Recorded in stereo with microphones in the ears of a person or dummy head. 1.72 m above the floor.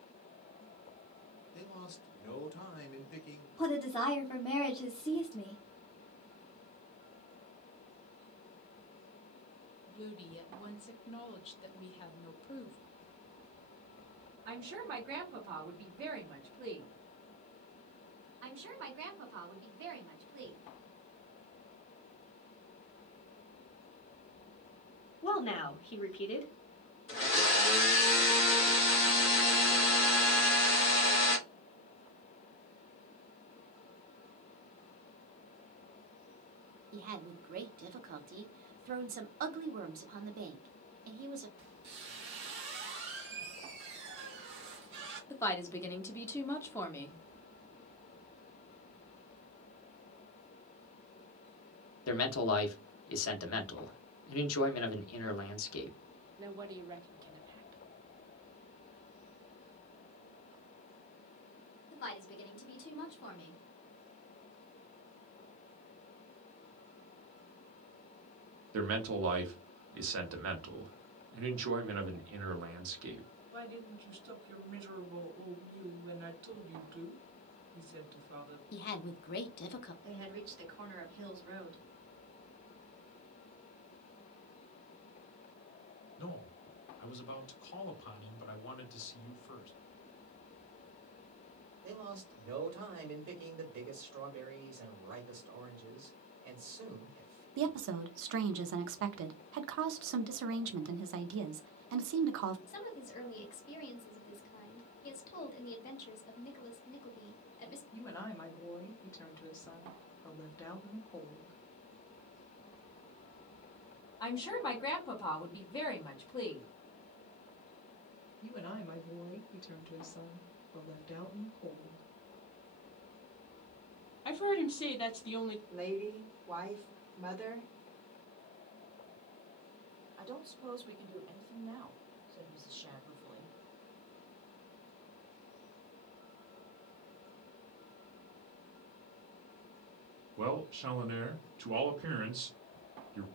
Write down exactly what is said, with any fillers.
They lost no time in picking... Oh, the desire for marriage has seized me. Rudy at once acknowledged that we have no proof. I'm sure my grandpapa would be very much pleased. I'm sure my grandpapa would be very much pleased. Well now, he repeated. He had with great difficulty thrown some ugly worms upon the bank, and he was a... The fight is beginning to be too much for me. Their mental life is sentimental, an enjoyment of an inner landscape. Now what do you reckon can have happened? The fight is beginning to be too much for me. Their mental life is sentimental, an enjoyment of an inner landscape. Why didn't you stop your miserable old mule when I told you to? He said to Father. He had with great difficulty. They had reached the corner of Hills Road. No, I was about to call upon him, but I wanted to see you first. They lost no time in picking the biggest strawberries and ripest oranges, and soon... The episode, strange as unexpected, had caused some disarrangement in his ideas, and seemed to call... Some of his early experiences of this kind he has told in the adventures of Nicholas Nickleby at Miss... You and I, my boy, he turned to his son, are left out in the cold. I'm sure my grandpapa would be very much pleased. You and I, my boy, he turned to his son, are left out in the cold. I've heard him say that's the only... Lady, wife, mother. I don't suppose we can do anything now, said Missus Shand ruefully. Well, Challoner, to all appearance,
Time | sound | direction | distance
1.5 | a man speaking | 50° left (ahead or behind) | 0.6 m
3.6 | a woman speaking | 25° left (ahead or behind) | 0.7 m
9.9 | a woman speaking | 35° left (ahead or behind) | 0.5 m
14.4 | a woman speaking | 45° right (ahead or behind) | 0.8 m
18.4 | a woman speaking | 60° right (ahead or behind) | 1.2 m
25.2 | a woman speaking | 40° left (ahead or behind) | 0.7 m
27.1 | a blender | 40° left (ahead or behind) | 1.4 m
36.9 | a woman speaking | 45° right (ahead or behind) | 0.6 m
41.6 | a squeak | 55° right (ahead or behind) | 1.1 m
45.3 | a woman speaking | 10° left (ahead or behind) | 0.5 m
52.1 | a man speaking | 80° left | 0.6 m
56.4 | a woman speaking | 20° right (ahead or behind) | 0.6 m
61.9 | a woman speaking | 50° left (ahead or behind) | 0.9 m
68.7 | a man speaking | 70° right (ahead or behind) | 0.8 m
73.5 | a woman speaking | 65° right (ahead or behind) | 1.7 m
78.7 | a woman speaking | 50° left (ahead or behind) | 0.5 m
80.0 | a woman speaking | 70° right (ahead or behind) | 1.7 m
86.2 | a man speaking | 65° left (ahead or behind) | 0.8 m
91.8 | a man speaking | 55° right (ahead or behind) | 1.4 m
97.6 | a woman speaking | 70° right (ahead or behind) | 0.5 m
102.7 | a woman speaking | 45° left (ahead or behind) | 0.9 m
107.9 | a woman speaking | 20° left (ahead or behind) | 0.6 m
114.2 | a woman speaking | 25° left (ahead or behind) | 0.6 m
118.4 | a woman speaking | 50° left (ahead or behind) | 0.9 m
124.2 | a woman speaking | 30° left (ahead or behind) | 0.7 m
125.7 | a woman speaking | 5° right (ahead or behind) | 0.7 m
130.2 | a woman speaking | 20° right (ahead or behind) | 0.9 m
140.4 | a man speaking | 60° right (ahead or behind) | 0.5 m